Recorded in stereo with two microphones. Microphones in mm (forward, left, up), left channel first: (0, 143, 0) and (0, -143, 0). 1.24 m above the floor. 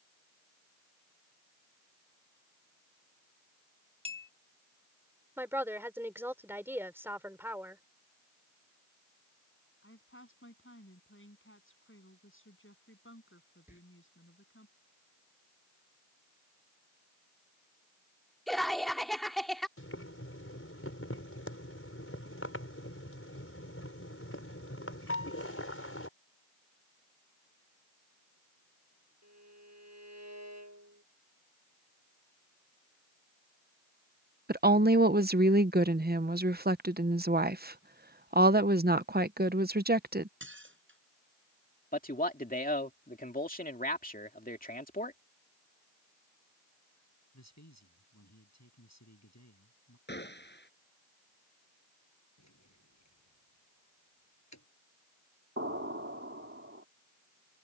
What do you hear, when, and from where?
4.0 s a clink: 20° right (ahead or behind)
5.4 s a woman speaking: 10° right (ahead or behind)
9.8 s a woman speaking: 50° left (ahead or behind)
13.7 s a door slam: 10° right (ahead or behind)
18.5 s laughter: centre (ahead or behind)
19.8 s boiling: 55° left (ahead or behind)
25.1 s a piano: 55° left (ahead or behind)
29.2 s a violin: 75° right (ahead or behind)
34.5 s a woman speaking: 35° right (ahead or behind)
40.4 s dishes clattering: 45° right (ahead or behind)
41.9 s a man speaking: 30° left (ahead or behind)
47.3 s a man speaking: 80° left
50.1 s a gunshot: 40° left (ahead or behind)
52.4 s keys jangling: 85° left
55.6 s an explosion: 50° right (ahead or behind)